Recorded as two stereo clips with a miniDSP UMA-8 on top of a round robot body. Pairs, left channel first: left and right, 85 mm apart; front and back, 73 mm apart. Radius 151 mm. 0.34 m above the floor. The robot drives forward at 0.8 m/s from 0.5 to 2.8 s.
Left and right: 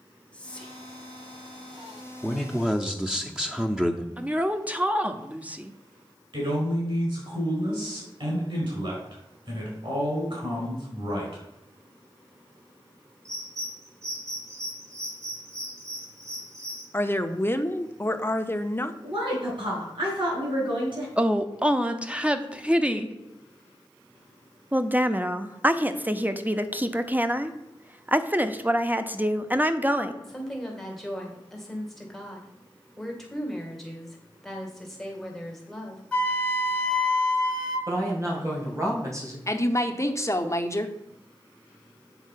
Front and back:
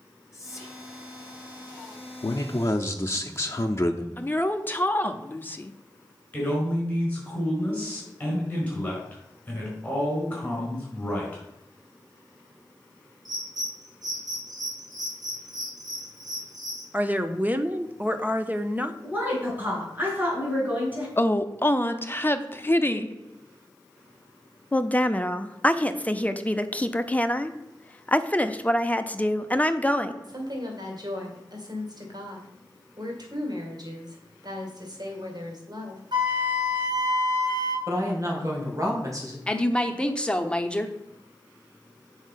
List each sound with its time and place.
0.3 s whispering: 20° left, 1.6 m; by 0.8 s 25° left, 1.4 m
2.2 s a man speaking: 5° right, 1.2 m; by 4.1 s 15° right, 0.9 m
4.2 s a woman speaking: 35° right, 0.9 m
6.3 s a man speaking: 70° right, 4.5 m
13.2 s a bird: 145° right, 3.5 m
16.9 s a woman speaking: 130° left, 0.9 m
19.0 s a woman speaking: 115° right, 4.5 m
21.2 s a woman speaking: 25° right, 0.9 m
24.7 s a woman speaking: 45° right, 0.9 m
30.2 s a woman speaking: 175° left, 2.5 m
36.1 s a flute: 170° left, 2.5 m
37.9 s a woman speaking: 140° right, 3 m
39.5 s a woman speaking: 70° left, 1.1 m